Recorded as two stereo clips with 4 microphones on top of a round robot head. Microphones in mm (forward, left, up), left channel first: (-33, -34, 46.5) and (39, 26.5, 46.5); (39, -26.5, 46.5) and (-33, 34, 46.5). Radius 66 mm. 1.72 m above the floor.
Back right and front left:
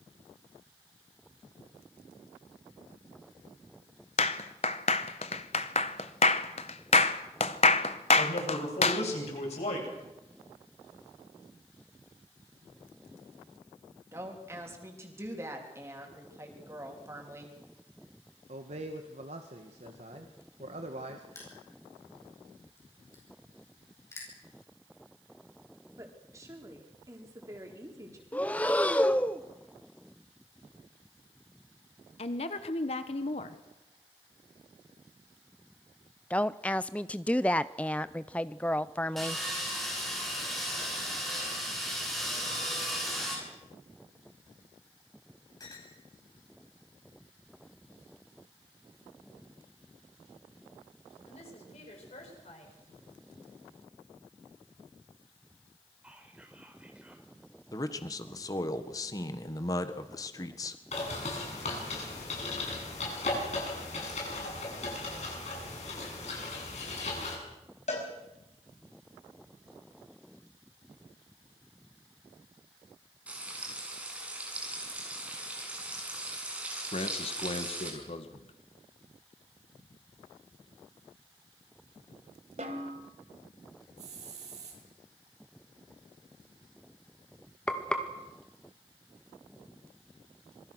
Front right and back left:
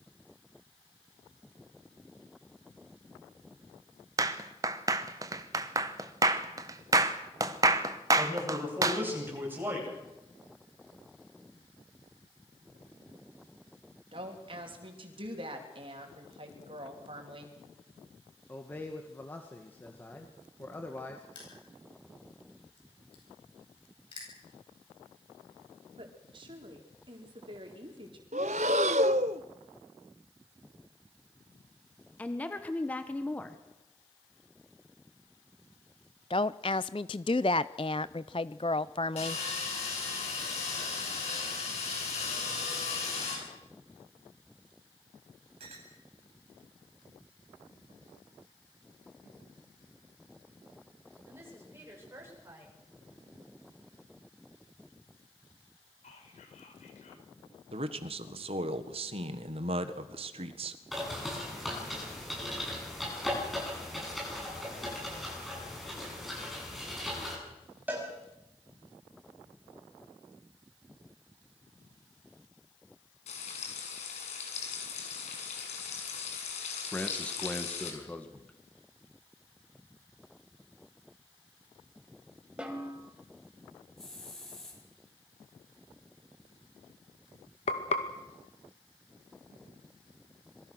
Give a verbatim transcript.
I've never before listened to its like. Don't ask me to do that, Aunt, replied the girl firmly. Obey with velocity, says I, or otherwise... But surely, it's a very easy job. And never coming back anymore. Don't ask me to do that, Aunt, replied the girl firmly. This is Peter's first fight. The richness of the soil was seen in the mud of the streets. Frances glanced at her husband.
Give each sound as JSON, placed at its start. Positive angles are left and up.
{"t": 4.2, "sound": "a clap", "azimuth_deg": -165, "distance_m": 0.9}
{"t": 8.2, "sound": "a man speaking", "azimuth_deg": -150, "distance_m": 9.0}
{"t": 14.1, "sound": "a woman speaking", "azimuth_deg": 105, "distance_m": 3.5}
{"t": 18.5, "sound": "a man speaking", "azimuth_deg": 30, "distance_m": 1.9}
{"t": 21.4, "sound": "crushing", "azimuth_deg": -75, "distance_m": 9.5}
{"t": 26.0, "sound": "a woman speaking", "azimuth_deg": 105, "distance_m": 4.0}
{"t": 28.3, "sound": "breathing", "azimuth_deg": 145, "distance_m": 0.7}
{"t": 32.2, "sound": "a woman speaking", "azimuth_deg": -115, "distance_m": 1.4}
{"t": 36.3, "sound": "a woman speaking", "azimuth_deg": -65, "distance_m": 0.5}
{"t": 39.2, "sound": "sawing", "azimuth_deg": -50, "distance_m": 8.5}
{"t": 45.6, "sound": "a clink", "azimuth_deg": 165, "distance_m": 7.5}
{"t": 51.3, "sound": "a woman speaking", "azimuth_deg": -155, "distance_m": 7.5}
{"t": 56.0, "sound": "whispering", "azimuth_deg": -35, "distance_m": 5.5}
{"t": 57.7, "sound": "a man speaking", "azimuth_deg": 165, "distance_m": 1.6}
{"t": 60.9, "sound": "a bird", "azimuth_deg": -130, "distance_m": 8.0}
{"t": 67.9, "sound": "a cowbell", "azimuth_deg": -145, "distance_m": 6.0}
{"t": 73.3, "sound": "frying", "azimuth_deg": -35, "distance_m": 5.5}
{"t": 76.9, "sound": "a man speaking", "azimuth_deg": -115, "distance_m": 2.5}
{"t": 82.6, "sound": "a snare drum", "azimuth_deg": 60, "distance_m": 2.5}
{"t": 84.0, "sound": "a hiss", "azimuth_deg": 45, "distance_m": 9.5}
{"t": 87.7, "sound": "frying", "azimuth_deg": -55, "distance_m": 2.0}